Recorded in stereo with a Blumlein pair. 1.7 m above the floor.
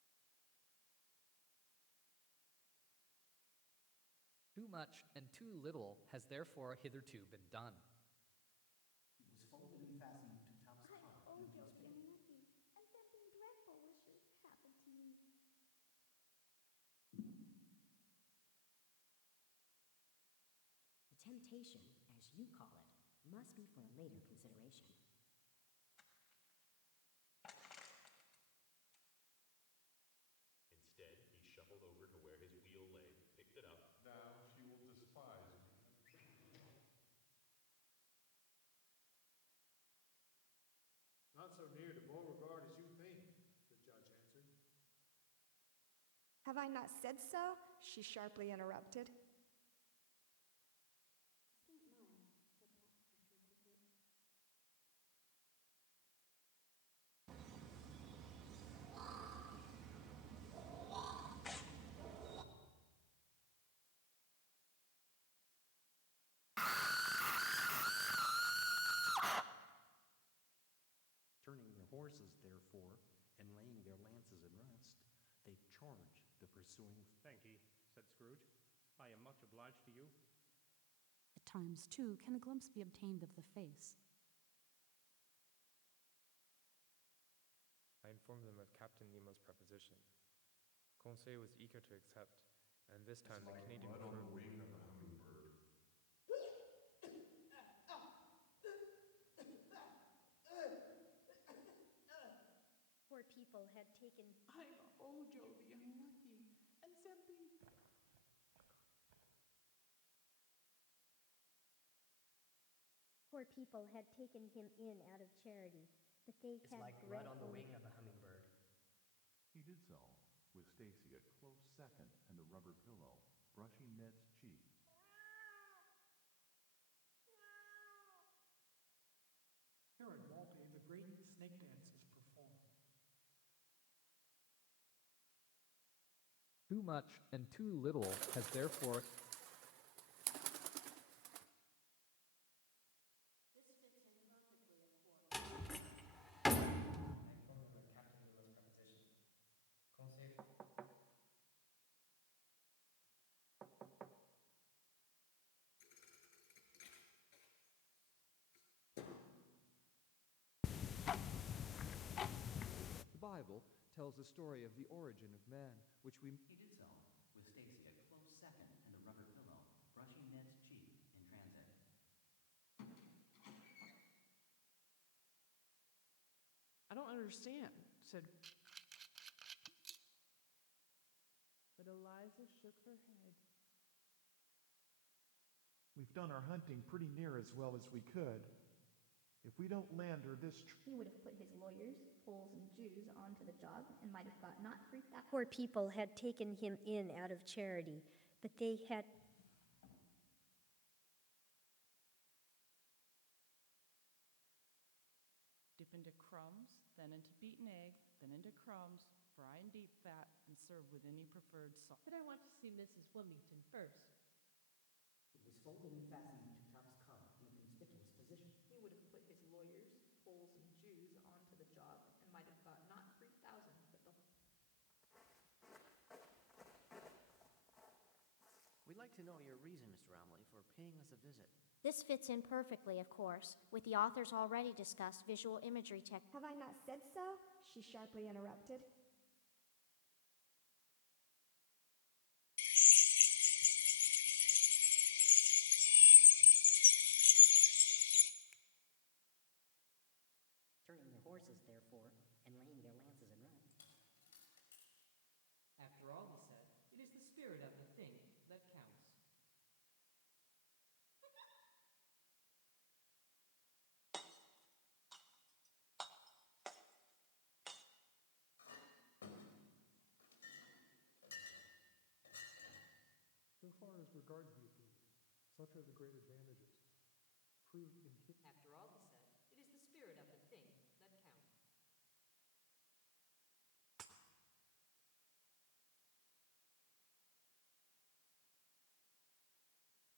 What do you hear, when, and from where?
4.6 s a man speaking: 15° right, 1.1 m
9.2 s a man speaking: 40° left, 10 m
10.8 s a woman speaking: 65° left, 1.8 m
17.1 s a thud: 50° left, 8.5 m
21.1 s a woman speaking: 40° left, 2.5 m
26.0 s crushing: 25° left, 6.5 m
30.7 s a man speaking: 20° left, 6.5 m
34.0 s a man speaking: 55° left, 7 m
36.0 s a drawer: 40° left, 8.5 m
41.3 s a man speaking: 45° left, 5.5 m
46.5 s a woman speaking: 55° right, 1.2 m
51.5 s a woman speaking: 20° left, 6.5 m
57.3 s laughter: 30° right, 3 m
61.4 s tearing paper: 15° left, 2.5 m
66.6 s a scream: 5° right, 1.9 m
71.4 s a man speaking: 35° left, 2.5 m
77.2 s a man speaking: 15° right, 1.8 m
81.4 s a woman speaking: 40° right, 0.6 m
88.0 s a man speaking: 40° right, 1.2 m
93.2 s a man speaking: 45° left, 9.5 m
96.3 s a shout: 55° left, 7 m
103.1 s a woman speaking: 50° left, 1.4 m
104.5 s a woman speaking: 20° left, 5 m
107.6 s footsteps: 55° right, 6 m
113.3 s a woman speaking: 20° left, 1.0 m
116.6 s a man speaking: 5° left, 5.5 m
119.5 s a man speaking: 15° right, 2 m
124.9 s a cat meowing: 35° right, 4.5 m
130.0 s a man speaking: 60° right, 4 m
136.7 s a man speaking: 30° left, 0.5 m
138.0 s a bird: 40° right, 1.3 m
143.5 s a woman speaking: 65° right, 5 m
145.3 s a door slam: 5° left, 3.5 m
147.2 s a man speaking: 70° left, 9 m
150.4 s knocking: 20° right, 1.7 m
155.8 s a thud: 50° left, 5.5 m
160.6 s ticking: 25° left, 0.9 m
163.1 s a woman speaking: 30° left, 0.8 m
166.5 s a man speaking: 70° left, 4 m
172.8 s a squeak: 45° left, 5 m
176.9 s a woman speaking: 50° left, 1.1 m
178.4 s breathing: 20° right, 0.9 m
181.8 s a woman speaking: 50° left, 1.1 m
186.0 s a man speaking: 50° right, 1.2 m
190.9 s a woman speaking: 30° right, 3 m
195.3 s a woman speaking: 10° right, 0.9 m
199.1 s a drawer: 60° left, 6.5 m
205.8 s a woman speaking: 60° right, 0.8 m
212.1 s a woman speaking: 65° right, 0.7 m
215.3 s a man speaking: 45° left, 6.5 m
218.7 s a woman speaking: 45° left, 5.5 m
224.3 s footsteps: 15° left, 5.5 m
228.9 s a man speaking: 15° right, 2.0 m
231.8 s a woman speaking: 60° left, 0.8 m
236.3 s a woman speaking: 10° right, 1.9 m
242.6 s a drill: 60° left, 1.0 m
248.5 s a finger snap: 5° left, 1.4 m
250.8 s a man speaking: 20° right, 3.5 m
253.7 s a dropped coin: 65° left, 5 m
255.8 s a man speaking: 65° right, 2 m
261.2 s a giggle: 65° right, 5 m
264.1 s hammering: 10° right, 1.7 m
268.6 s a clink: 70° left, 4.5 m
273.6 s a man speaking: 45° left, 1.8 m
278.4 s a man speaking: 25° left, 6.5 m
284.0 s breaking glass: 25° right, 3.5 m